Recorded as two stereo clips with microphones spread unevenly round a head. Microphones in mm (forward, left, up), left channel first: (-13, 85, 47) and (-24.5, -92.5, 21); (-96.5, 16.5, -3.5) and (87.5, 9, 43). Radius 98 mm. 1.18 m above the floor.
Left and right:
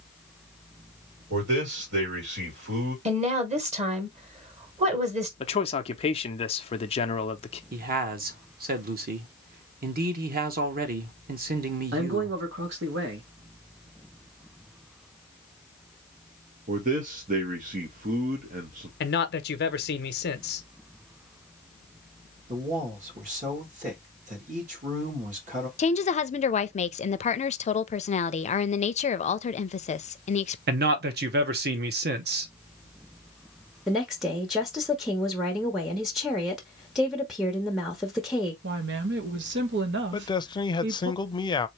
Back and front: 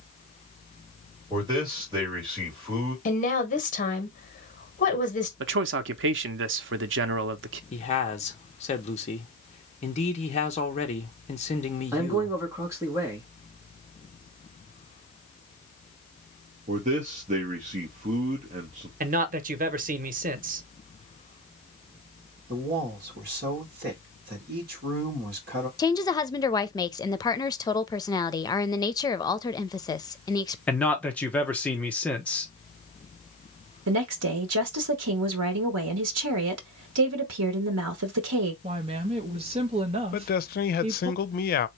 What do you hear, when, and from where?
1.3 s a man speaking: 75° right, 2.5 m
3.0 s a woman speaking: 140° right, 1.4 m
5.4 s a man speaking: 25° left, 0.6 m
7.7 s a man speaking: 130° right, 1.0 m
11.9 s a man speaking: 80° right, 1.6 m
16.7 s a man speaking: 60° right, 1.0 m
19.0 s a man speaking: 50° left, 0.8 m
22.5 s a man speaking: 45° right, 2 m
25.8 s a woman speaking: 135° left, 0.5 m
30.7 s a man speaking: 105° right, 0.9 m
33.9 s a woman speaking: 5° right, 0.9 m
38.6 s a woman speaking: 65° right, 1.0 m
40.1 s a man speaking: 155° left, 0.5 m